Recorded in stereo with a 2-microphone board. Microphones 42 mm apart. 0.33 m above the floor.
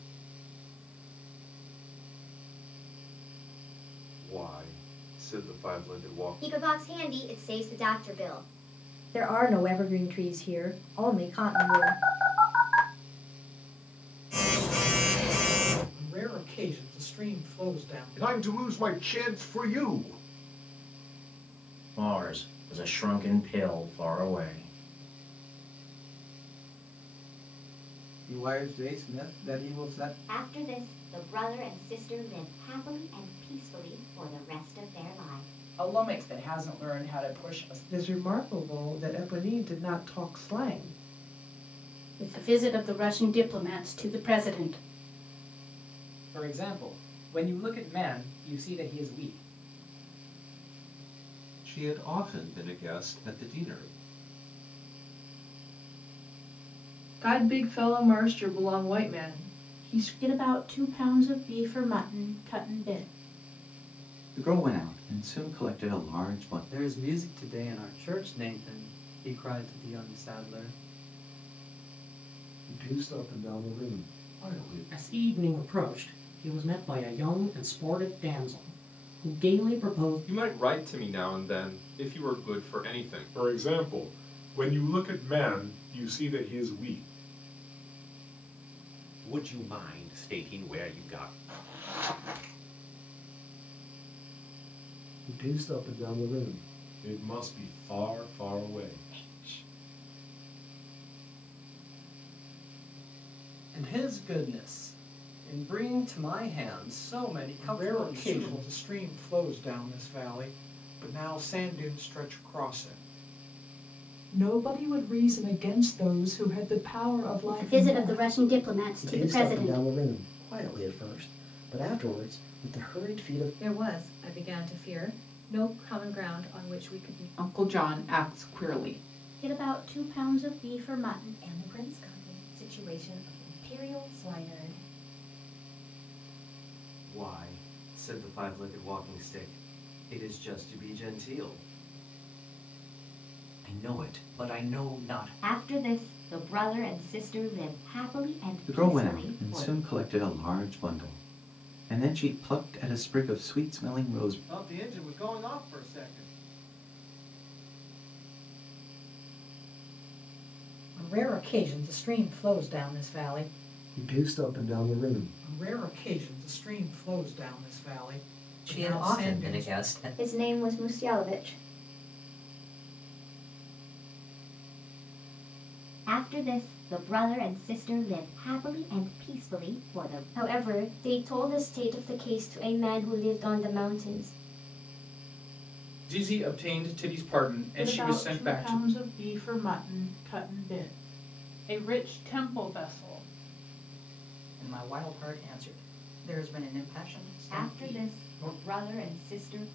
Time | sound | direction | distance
4.2 | a man speaking | 20° right (ahead or behind) | 1.2 m
6.4 | a woman speaking | 5° left (ahead or behind) | 1.1 m
9.1 | a woman speaking | 20° left (ahead or behind) | 0.9 m
11.6 | a phone buzzing | 10° left (ahead or behind) | 0.9 m
15.9 | a man speaking | 10° right (ahead or behind) | 1.9 m
18.2 | a man speaking | 20° left (ahead or behind) | 1.0 m
22.0 | a man speaking | 20° left (ahead or behind) | 1.0 m
28.3 | a man speaking | 35° right (ahead or behind) | 1.5 m
30.3 | a woman speaking | 20° left (ahead or behind) | 1.6 m
35.8 | a woman speaking | 5° right (ahead or behind) | 1.7 m
37.9 | a woman speaking | 20° left (ahead or behind) | 0.9 m
42.2 | a woman speaking | 15° right (ahead or behind) | 1.2 m
46.3 | a man speaking | 30° left (ahead or behind) | 1.7 m
51.6 | a man speaking | 30° right (ahead or behind) | 2 m
57.2 | a woman speaking | 15° right (ahead or behind) | 1.8 m
60.2 | a woman speaking | centre (ahead or behind) | 1.8 m
64.4 | a man speaking | 10° left (ahead or behind) | 0.9 m
66.7 | a man speaking | 10° right (ahead or behind) | 1.1 m
72.7 | a man speaking | 40° left (ahead or behind) | 1.6 m
74.9 | a man speaking | 40° right (ahead or behind) | 1.8 m
80.3 | a man speaking | 25° left (ahead or behind) | 0.9 m
83.3 | a man speaking | 15° left (ahead or behind) | 1.6 m
89.2 | a man speaking | 15° right (ahead or behind) | 1.2 m
91.5 | a zipper | 60° right (ahead or behind) | 0.9 m
95.3 | a man speaking | 45° right (ahead or behind) | 1.1 m
97.0 | a man speaking | 20° left (ahead or behind) | 1.4 m
99.1 | whispering | 35° left (ahead or behind) | 1.7 m
103.7 | a man speaking | 10° right (ahead or behind) | 1.3 m
107.6 | a man speaking | 30° left (ahead or behind) | 1.4 m
114.3 | a woman speaking | 5° right (ahead or behind) | 1.7 m
117.5 | a woman speaking | 30° right (ahead or behind) | 1.8 m
119.0 | a man speaking | 5° right (ahead or behind) | 1.1 m
123.6 | a woman speaking | centre (ahead or behind) | 1.0 m
127.4 | a woman speaking | 5° left (ahead or behind) | 1.0 m
129.4 | a woman speaking | 20° left (ahead or behind) | 1.3 m
131.4 | a woman speaking | 15° left (ahead or behind) | 1.8 m
137.1 | a man speaking | 40° left (ahead or behind) | 1.9 m
143.6 | a man speaking | 5° right (ahead or behind) | 1.8 m
145.4 | a woman speaking | 30° left (ahead or behind) | 1.8 m
148.7 | a man speaking | 5° right (ahead or behind) | 1.9 m
154.5 | a man speaking | 5° left (ahead or behind) | 2 m
161.0 | a man speaking | 35° left (ahead or behind) | 1.2 m
164.0 | a man speaking | 30° right (ahead or behind) | 1.8 m
165.4 | a man speaking | 5° right (ahead or behind) | 1.9 m
168.7 | a man speaking | 15° right (ahead or behind) | 2 m
170.2 | a woman speaking | 20° right (ahead or behind) | 0.9 m
176.1 | a woman speaking | 30° right (ahead or behind) | 1.6 m
180.3 | a woman speaking | 10° left (ahead or behind) | 2 m
186.1 | a man speaking | 20° right (ahead or behind) | 1.7 m
187.8 | a woman speaking | 15° left (ahead or behind) | 1.4 m
191.7 | a woman speaking | 50° left (ahead or behind) | 1.3 m
194.6 | a man speaking | 15° right (ahead or behind) | 1.5 m
197.5 | a woman speaking | 10° right (ahead or behind) | 1.3 m